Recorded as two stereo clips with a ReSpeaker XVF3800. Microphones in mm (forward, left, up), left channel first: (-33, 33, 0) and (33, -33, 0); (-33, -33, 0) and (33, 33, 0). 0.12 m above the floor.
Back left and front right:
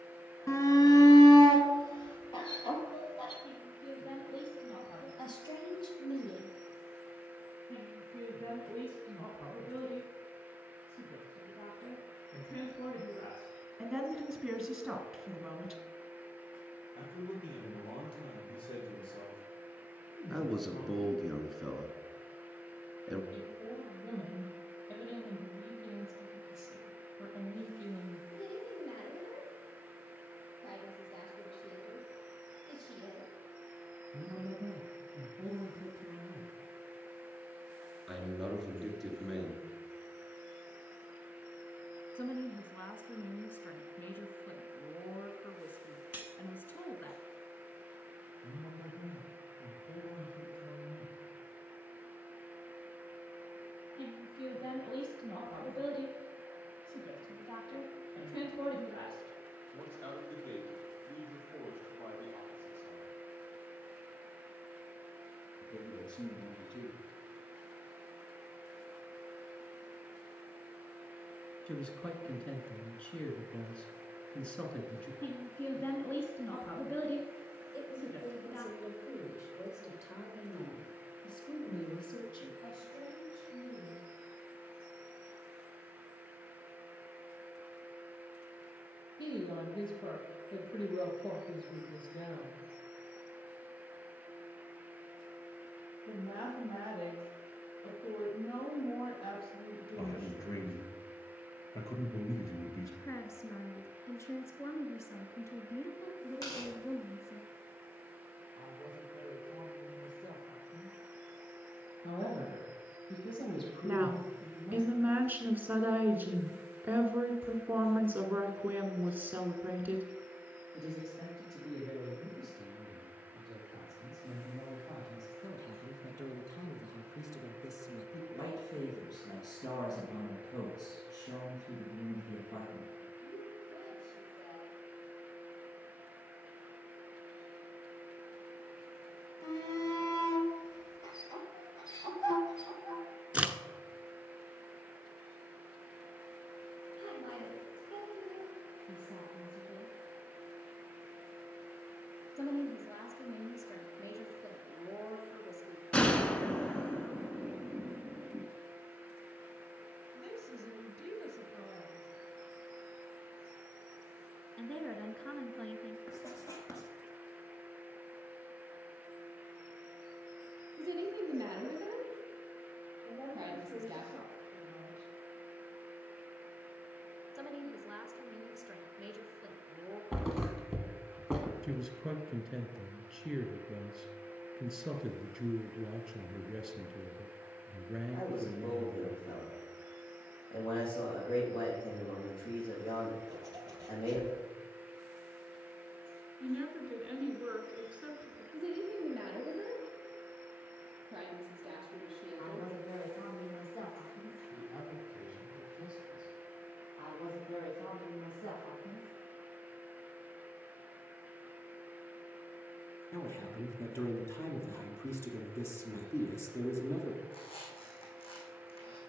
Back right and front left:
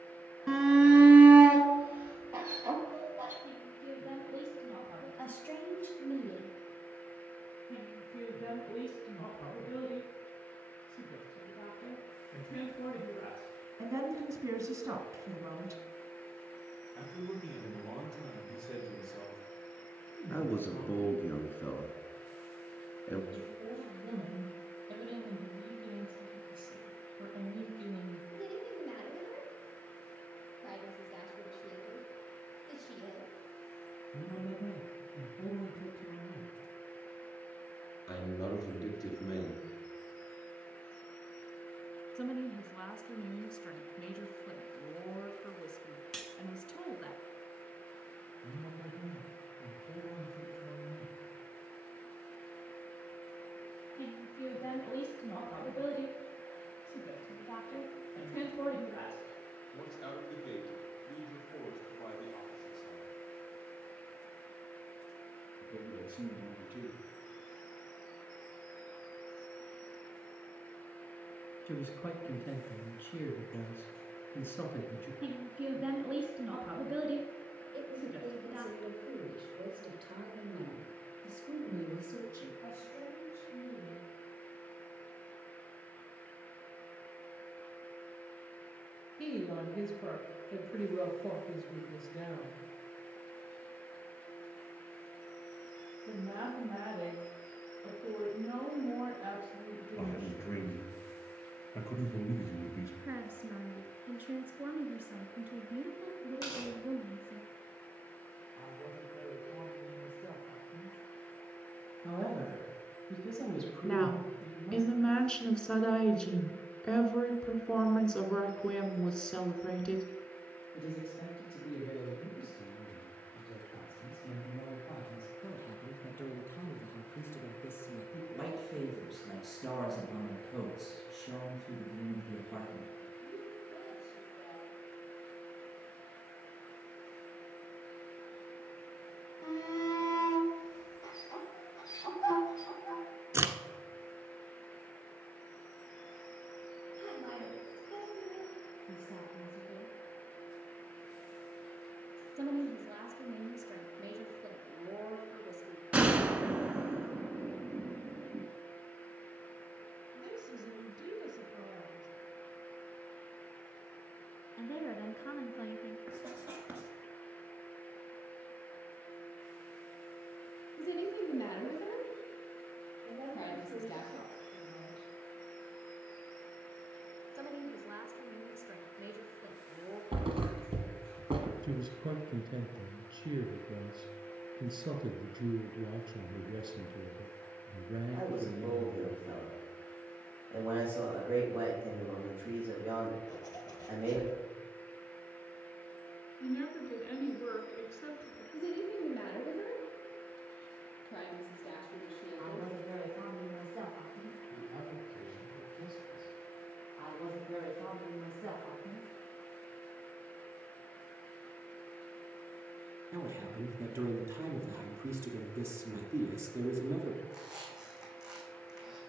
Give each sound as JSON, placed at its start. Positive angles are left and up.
{"t": 0.5, "sound": "a shout", "azimuth_deg": 125, "distance_m": 1.4}
{"t": 3.4, "sound": "a woman speaking", "azimuth_deg": 100, "distance_m": 5.0}
{"t": 5.2, "sound": "a woman speaking", "azimuth_deg": 155, "distance_m": 3.0}
{"t": 7.7, "sound": "a woman speaking", "azimuth_deg": -160, "distance_m": 5.5}
{"t": 13.8, "sound": "a woman speaking", "azimuth_deg": 40, "distance_m": 1.9}
{"t": 16.9, "sound": "a man speaking", "azimuth_deg": 145, "distance_m": 5.0}
{"t": 20.3, "sound": "a man speaking", "azimuth_deg": -140, "distance_m": 1.2}
{"t": 23.3, "sound": "a woman speaking", "azimuth_deg": 75, "distance_m": 4.5}
{"t": 28.3, "sound": "a woman speaking", "azimuth_deg": 140, "distance_m": 4.5}
{"t": 34.1, "sound": "a man speaking", "azimuth_deg": -95, "distance_m": 2.5}
{"t": 38.1, "sound": "a man speaking", "azimuth_deg": -135, "distance_m": 2.0}
{"t": 42.1, "sound": "a woman speaking", "azimuth_deg": 160, "distance_m": 1.1}
{"t": 46.1, "sound": "cutlery clinking", "azimuth_deg": -60, "distance_m": 0.7}
{"t": 48.4, "sound": "a man speaking", "azimuth_deg": 135, "distance_m": 2.5}
{"t": 54.0, "sound": "a woman speaking", "azimuth_deg": 165, "distance_m": 5.5}
{"t": 59.7, "sound": "a man speaking", "azimuth_deg": -160, "distance_m": 5.0}
{"t": 65.6, "sound": "a man speaking", "azimuth_deg": 110, "distance_m": 2.5}
{"t": 71.7, "sound": "a man speaking", "azimuth_deg": -160, "distance_m": 1.6}
{"t": 75.2, "sound": "a woman speaking", "azimuth_deg": 100, "distance_m": 1.4}
{"t": 77.7, "sound": "a woman speaking", "azimuth_deg": 80, "distance_m": 3.5}
{"t": 81.2, "sound": "a woman speaking", "azimuth_deg": 100, "distance_m": 3.5}
{"t": 82.6, "sound": "a woman speaking", "azimuth_deg": 165, "distance_m": 4.0}
{"t": 89.2, "sound": "a woman speaking", "azimuth_deg": 140, "distance_m": 3.0}
{"t": 96.1, "sound": "a woman speaking", "azimuth_deg": 115, "distance_m": 5.5}
{"t": 100.0, "sound": "a man speaking", "azimuth_deg": 175, "distance_m": 2.0}
{"t": 103.0, "sound": "a woman speaking", "azimuth_deg": 100, "distance_m": 1.3}
{"t": 106.4, "sound": "tearing paper", "azimuth_deg": -175, "distance_m": 4.0}
{"t": 108.5, "sound": "a woman speaking", "azimuth_deg": 160, "distance_m": 2.5}
{"t": 112.0, "sound": "a woman speaking", "azimuth_deg": 145, "distance_m": 4.5}
{"t": 113.8, "sound": "a woman speaking", "azimuth_deg": -70, "distance_m": 1.1}
{"t": 120.7, "sound": "a man speaking", "azimuth_deg": -140, "distance_m": 4.0}
{"t": 125.4, "sound": "a man speaking", "azimuth_deg": 170, "distance_m": 1.6}
{"t": 128.3, "sound": "a man speaking", "azimuth_deg": 135, "distance_m": 2.0}
{"t": 133.2, "sound": "a woman speaking", "azimuth_deg": 170, "distance_m": 5.5}
{"t": 139.4, "sound": "a shout", "azimuth_deg": -175, "distance_m": 2.0}
{"t": 143.3, "sound": "a crack", "azimuth_deg": 15, "distance_m": 0.8}
{"t": 147.0, "sound": "a woman speaking", "azimuth_deg": 155, "distance_m": 3.5}
{"t": 152.4, "sound": "a woman speaking", "azimuth_deg": 90, "distance_m": 1.8}
{"t": 155.9, "sound": "a gunshot", "azimuth_deg": 90, "distance_m": 0.9}
{"t": 160.2, "sound": "a woman speaking", "azimuth_deg": 55, "distance_m": 1.8}
{"t": 164.6, "sound": "a woman speaking", "azimuth_deg": -155, "distance_m": 1.3}
{"t": 166.1, "sound": "writing", "azimuth_deg": 105, "distance_m": 2.0}
{"t": 170.8, "sound": "a woman speaking", "azimuth_deg": -95, "distance_m": 2.5}
{"t": 173.1, "sound": "a woman speaking", "azimuth_deg": 85, "distance_m": 3.5}
{"t": 177.3, "sound": "a woman speaking", "azimuth_deg": 35, "distance_m": 1.3}
{"t": 180.1, "sound": "a thud", "azimuth_deg": 45, "distance_m": 1.6}
{"t": 181.6, "sound": "a man speaking", "azimuth_deg": 40, "distance_m": 1.8}
{"t": 188.1, "sound": "a man speaking", "azimuth_deg": 115, "distance_m": 5.0}
{"t": 193.3, "sound": "a zipper", "azimuth_deg": -95, "distance_m": 1.8}
{"t": 196.4, "sound": "a woman speaking", "azimuth_deg": -110, "distance_m": 1.8}
{"t": 198.5, "sound": "a woman speaking", "azimuth_deg": -130, "distance_m": 2.5}
{"t": 202.4, "sound": "a woman speaking", "azimuth_deg": 120, "distance_m": 5.5}
{"t": 204.5, "sound": "a man speaking", "azimuth_deg": 85, "distance_m": 3.5}
{"t": 207.0, "sound": "a woman speaking", "azimuth_deg": 150, "distance_m": 5.5}
{"t": 213.1, "sound": "a man speaking", "azimuth_deg": 90, "distance_m": 1.9}
{"t": 217.3, "sound": "a squeak", "azimuth_deg": 125, "distance_m": 3.0}